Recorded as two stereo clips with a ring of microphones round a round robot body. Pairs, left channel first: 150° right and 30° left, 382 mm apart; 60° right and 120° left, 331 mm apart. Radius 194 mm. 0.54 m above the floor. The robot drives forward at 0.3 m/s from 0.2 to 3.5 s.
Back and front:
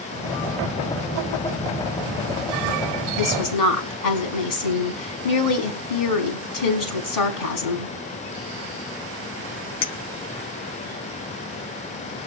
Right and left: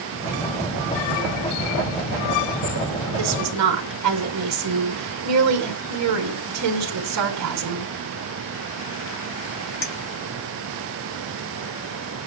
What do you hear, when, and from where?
3.2 s a woman speaking: 170° left, 4.5 m
9.8 s a clink: 120° right, 1.2 m